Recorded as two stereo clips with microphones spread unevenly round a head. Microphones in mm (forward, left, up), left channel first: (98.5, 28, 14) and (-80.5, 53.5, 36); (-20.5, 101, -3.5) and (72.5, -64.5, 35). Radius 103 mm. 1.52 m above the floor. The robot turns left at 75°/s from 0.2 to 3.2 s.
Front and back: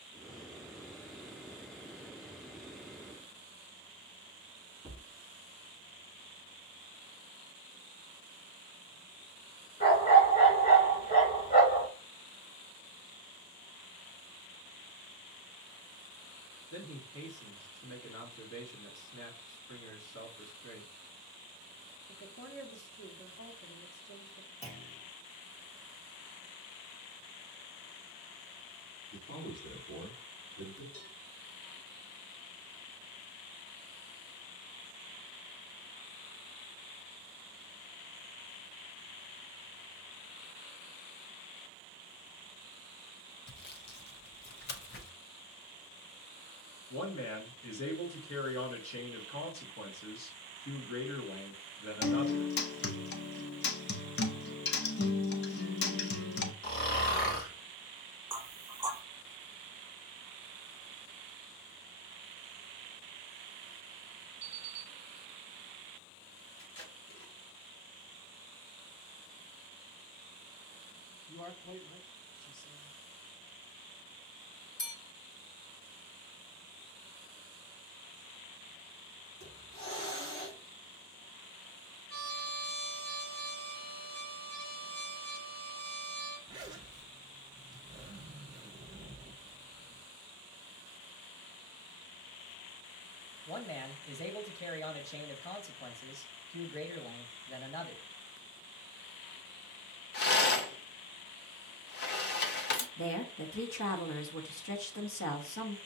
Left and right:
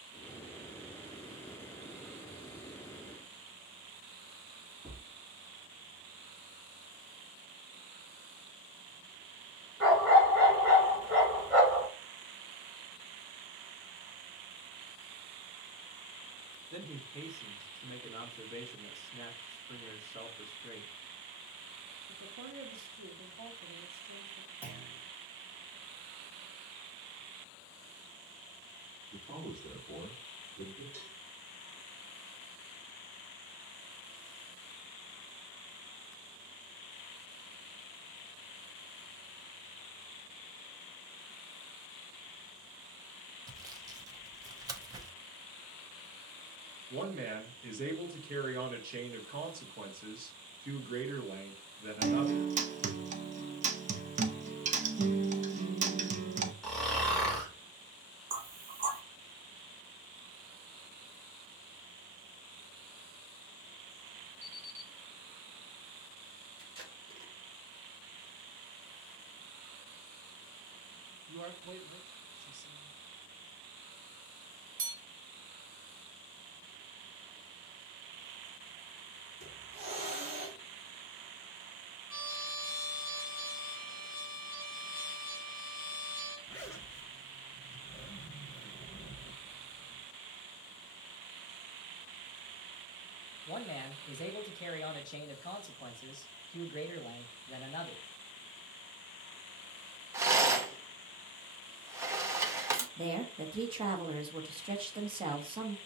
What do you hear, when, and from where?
4.8 s a thud: 15° right, 2 m
9.8 s a dog barking: 25° left, 2.5 m
16.7 s a man speaking: 10° right, 2 m
22.1 s a woman speaking: 45° right, 1.3 m
24.6 s a clunk: 30° right, 1.1 m
29.1 s a man speaking: 5° right, 3.5 m
30.9 s a cowbell: 10° left, 3.5 m
43.5 s sawing: 10° right, 0.6 m
46.9 s a man speaking: 20° right, 1.5 m
52.0 s a guitar: 5° right, 0.7 m
56.6 s snoring: 25° left, 1.5 m
58.3 s knocking: 100° right, 1.4 m
64.4 s an alarm clock: 145° right, 0.7 m
66.6 s tape being pulled: straight ahead, 3 m
71.3 s a man speaking: 75° right, 0.9 m
74.8 s a bell: 40° right, 1.9 m
79.4 s a hiss: 15° right, 3 m
82.1 s a trumpet: 20° left, 3.5 m
86.5 s a zipper: 155° right, 0.8 m
93.5 s a man speaking: 50° left, 1.1 m
100.1 s a rattle: 5° right, 0.7 m
103.0 s a woman speaking: straight ahead, 1.2 m